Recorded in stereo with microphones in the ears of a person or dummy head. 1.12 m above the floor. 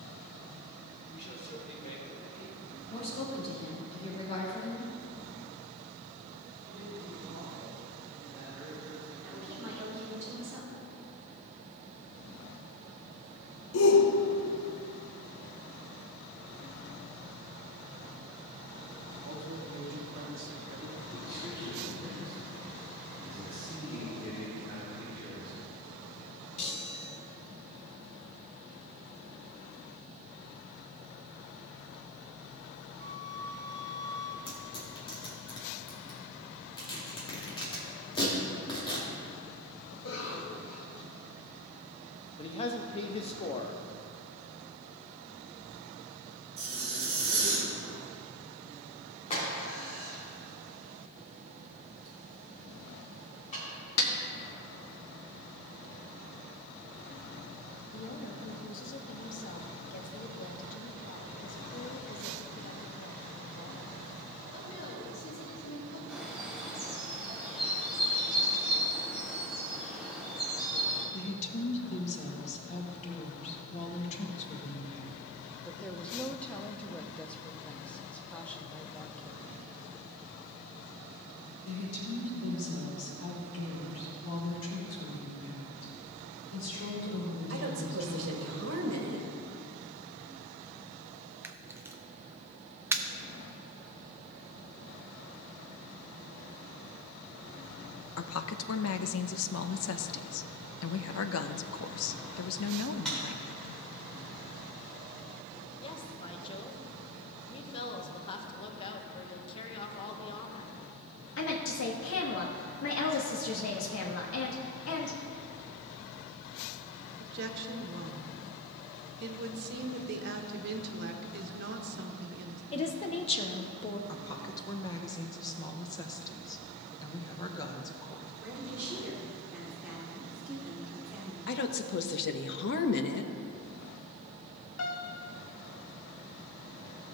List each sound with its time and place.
1.1 s a man speaking: 40° left (ahead or behind), 4 m
2.9 s a woman speaking: 35° left (ahead or behind), 2 m
6.7 s a man speaking: 5° right (ahead or behind), 3.5 m
9.2 s a woman speaking: 10° right (ahead or behind), 3 m
13.7 s a shout: 75° left (ahead or behind), 0.9 m
19.1 s a man speaking: 40° right (ahead or behind), 2.5 m
21.1 s a man speaking: 30° left (ahead or behind), 3 m
26.6 s a chime: 35° left (ahead or behind), 1.6 m
33.0 s a flute: 50° right (ahead or behind), 3 m
34.5 s tearing paper: 30° left (ahead or behind), 1.9 m
39.9 s a cough: 75° left (ahead or behind), 1.7 m
42.4 s a man speaking: 35° left (ahead or behind), 0.8 m
46.6 s a zipper: 25° right (ahead or behind), 2.5 m
49.3 s a crack: 40° left (ahead or behind), 3.5 m
54.0 s a snare drum: 80° left, 1.9 m
57.9 s a woman speaking: 45° left (ahead or behind), 1.5 m
64.5 s a woman speaking: 80° left, 2.5 m
66.1 s a bird: centre (ahead or behind), 2 m
71.1 s a woman speaking: 35° left (ahead or behind), 1.6 m
75.7 s a woman speaking: 10° left (ahead or behind), 0.7 m
81.7 s a woman speaking: 85° left, 3.5 m
87.5 s a woman speaking: 60° right (ahead or behind), 2 m
91.4 s a camera shutter: 5° right (ahead or behind), 0.5 m
98.2 s a woman speaking: 75° left (ahead or behind), 0.7 m
103.0 s a clap: 10° left (ahead or behind), 3.5 m
105.8 s a woman speaking: 25° left (ahead or behind), 1.2 m
111.4 s a woman speaking: 80° left, 1.3 m
117.2 s a woman speaking: 60° right (ahead or behind), 1.2 m
122.7 s a woman speaking: 35° left (ahead or behind), 0.8 m
124.1 s a woman speaking: 20° left (ahead or behind), 1.1 m
128.4 s a woman speaking: 5° right (ahead or behind), 2.5 m
131.5 s a woman speaking: 55° left (ahead or behind), 0.9 m
134.8 s a piano: 90° left, 0.8 m